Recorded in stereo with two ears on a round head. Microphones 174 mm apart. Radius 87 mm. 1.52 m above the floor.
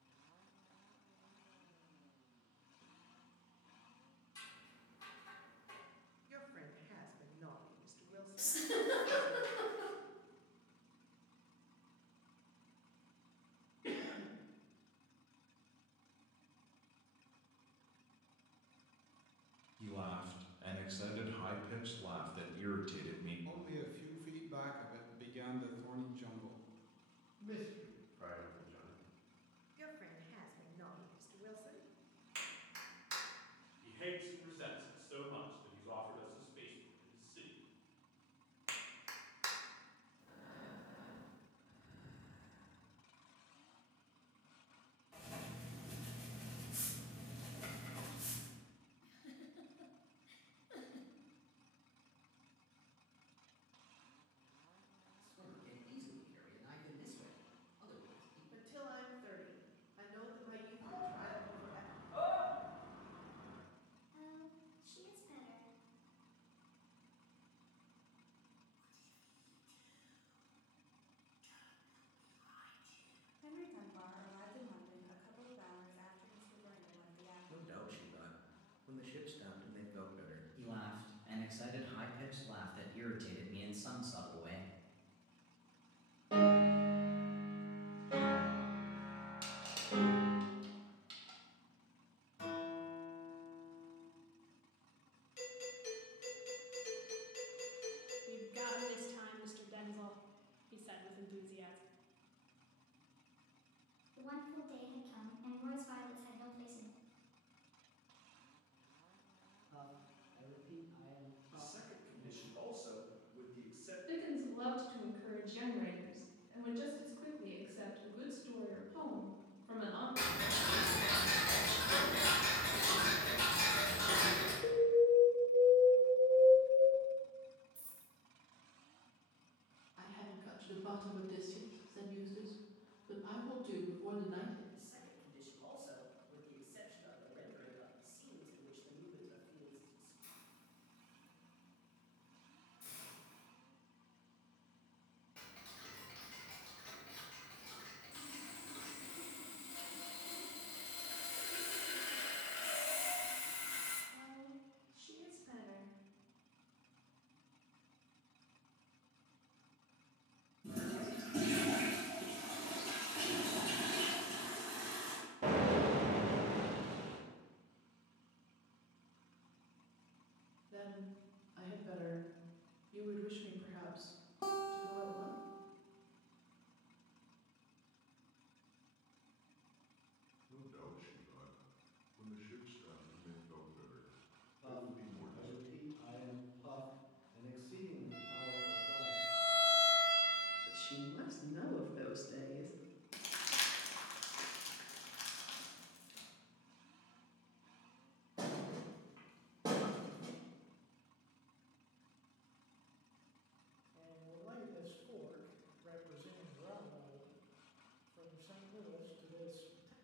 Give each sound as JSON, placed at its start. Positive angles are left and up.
{"t": 4.3, "sound": "scissors", "side_deg": 20, "distance_m": 1.3}
{"t": 6.3, "sound": "a woman speaking", "side_deg": -50, "distance_m": 0.6}
{"t": 8.4, "sound": "a giggle", "side_deg": 25, "distance_m": 1.2}
{"t": 13.8, "sound": "a cough", "side_deg": 15, "distance_m": 1.5}
{"t": 19.8, "sound": "a man speaking", "side_deg": -25, "distance_m": 0.6}
{"t": 23.4, "sound": "a man speaking", "side_deg": -45, "distance_m": 0.6}
{"t": 27.4, "sound": "a man speaking", "side_deg": -20, "distance_m": 1.0}
{"t": 29.8, "sound": "a woman speaking", "side_deg": -50, "distance_m": 0.6}
{"t": 32.4, "sound": "a clap", "side_deg": -80, "distance_m": 1.9}
{"t": 33.8, "sound": "a man speaking", "side_deg": -75, "distance_m": 2.0}
{"t": 38.7, "sound": "a clap", "side_deg": -15, "distance_m": 0.6}
{"t": 40.2, "sound": "breathing", "side_deg": 15, "distance_m": 0.9}
{"t": 45.1, "sound": "writing", "side_deg": 0, "distance_m": 1.2}
{"t": 49.0, "sound": "a giggle", "side_deg": 65, "distance_m": 0.5}
{"t": 55.2, "sound": "a man speaking", "side_deg": -50, "distance_m": 1.6}
{"t": 58.5, "sound": "a woman speaking", "side_deg": -25, "distance_m": 1.1}
{"t": 60.8, "sound": "a shout", "side_deg": 20, "distance_m": 1.2}
{"t": 64.1, "sound": "a woman speaking", "side_deg": 40, "distance_m": 0.9}
{"t": 68.8, "sound": "whispering", "side_deg": 30, "distance_m": 1.1}
{"t": 73.4, "sound": "a woman speaking", "side_deg": 30, "distance_m": 0.8}
{"t": 77.5, "sound": "a man speaking", "side_deg": -45, "distance_m": 0.7}
{"t": 80.5, "sound": "a man speaking", "side_deg": -40, "distance_m": 1.4}
{"t": 86.3, "sound": "a piano", "side_deg": -25, "distance_m": 0.9}
{"t": 89.4, "sound": "crushing", "side_deg": -25, "distance_m": 0.7}
{"t": 92.4, "sound": "a guitar", "side_deg": 35, "distance_m": 1.7}
{"t": 95.4, "sound": "a doorbell", "side_deg": 40, "distance_m": 1.0}
{"t": 98.3, "sound": "a woman speaking", "side_deg": -25, "distance_m": 0.5}
{"t": 104.2, "sound": "a woman speaking", "side_deg": -65, "distance_m": 1.5}
{"t": 109.7, "sound": "a man speaking", "side_deg": -80, "distance_m": 1.0}
{"t": 111.5, "sound": "a man speaking", "side_deg": -45, "distance_m": 1.4}
{"t": 114.1, "sound": "a woman speaking", "side_deg": -70, "distance_m": 1.9}
{"t": 120.2, "sound": "ticking", "side_deg": 15, "distance_m": 1.0}
{"t": 124.6, "sound": "an alarm", "side_deg": -5, "distance_m": 1.5}
{"t": 127.8, "sound": "a dropped coin", "side_deg": -25, "distance_m": 0.9}
{"t": 130.0, "sound": "a woman speaking", "side_deg": -65, "distance_m": 1.5}
{"t": 134.7, "sound": "a man speaking", "side_deg": -70, "distance_m": 1.9}
{"t": 140.2, "sound": "a hiss", "side_deg": 50, "distance_m": 0.6}
{"t": 145.4, "sound": "ticking", "side_deg": 5, "distance_m": 0.6}
{"t": 148.1, "sound": "sawing", "side_deg": 65, "distance_m": 0.7}
{"t": 154.1, "sound": "a woman speaking", "side_deg": -65, "distance_m": 0.6}
{"t": 160.6, "sound": "a toilet flushing", "side_deg": -20, "distance_m": 1.9}
{"t": 165.4, "sound": "an explosion", "side_deg": -35, "distance_m": 0.6}
{"t": 170.7, "sound": "a woman speaking", "side_deg": -70, "distance_m": 1.5}
{"t": 174.4, "sound": "a guitar", "side_deg": 20, "distance_m": 0.5}
{"t": 180.5, "sound": "a man speaking", "side_deg": 5, "distance_m": 1.0}
{"t": 184.6, "sound": "a man speaking", "side_deg": 30, "distance_m": 1.5}
{"t": 188.1, "sound": "a violin", "side_deg": -30, "distance_m": 1.6}
{"t": 190.7, "sound": "a woman speaking", "side_deg": 40, "distance_m": 0.7}
{"t": 193.1, "sound": "crumpling", "side_deg": 35, "distance_m": 0.6}
{"t": 198.4, "sound": "a thud", "side_deg": -20, "distance_m": 1.0}
{"t": 203.9, "sound": "a man speaking", "side_deg": -15, "distance_m": 0.8}